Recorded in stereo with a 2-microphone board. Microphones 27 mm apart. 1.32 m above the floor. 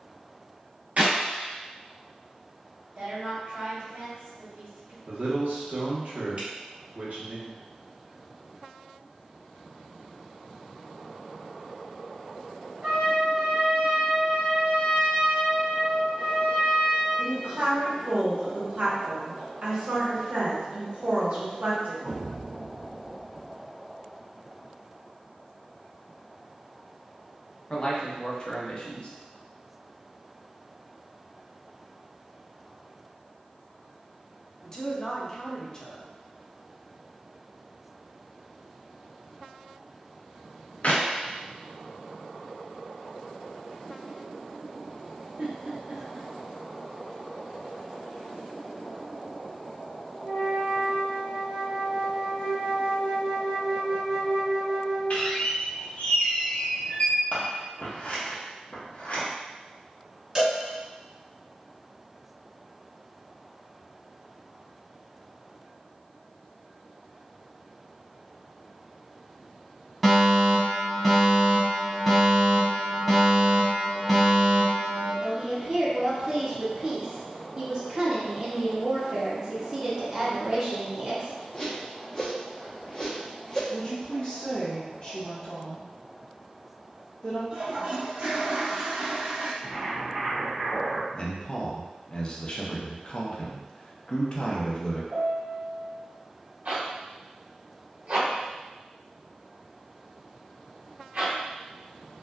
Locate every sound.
1.0 s a clap: 60° right (ahead or behind), 0.9 m
3.0 s a woman speaking: 75° right (ahead or behind), 1.3 m
5.1 s a man speaking: 80° right, 0.9 m
6.4 s dripping: 45° right (ahead or behind), 0.7 m
12.8 s a trumpet: 75° right (ahead or behind), 1.2 m
17.2 s a woman speaking: 55° right (ahead or behind), 0.9 m
22.0 s an explosion: 55° right (ahead or behind), 0.7 m
27.7 s a man speaking: 30° left (ahead or behind), 0.7 m
34.6 s a woman speaking: 25° left (ahead or behind), 0.5 m
40.8 s a clap: 55° left (ahead or behind), 0.5 m
45.4 s a giggle: 80° right, 0.8 m
50.2 s a flute: 60° left (ahead or behind), 0.9 m
55.1 s a squeak: 55° left (ahead or behind), 0.5 m
57.3 s scissors: 60° left (ahead or behind), 0.8 m
60.4 s a cowbell: 20° right (ahead or behind), 1.6 m
70.0 s a fire alarm: 5° left (ahead or behind), 0.8 m
75.2 s a woman speaking: 30° right (ahead or behind), 0.6 m
81.5 s a whoosh: 15° left (ahead or behind), 0.8 m
83.7 s a woman speaking: 20° left (ahead or behind), 0.6 m
87.5 s a toilet flushing: 75° right (ahead or behind), 0.9 m
89.6 s boiling: 40° right (ahead or behind), 1.2 m
91.1 s a man speaking: 30° left (ahead or behind), 0.6 m
95.1 s a piano: 25° right (ahead or behind), 1.0 m
96.7 s a zipper: 75° right (ahead or behind), 1.2 m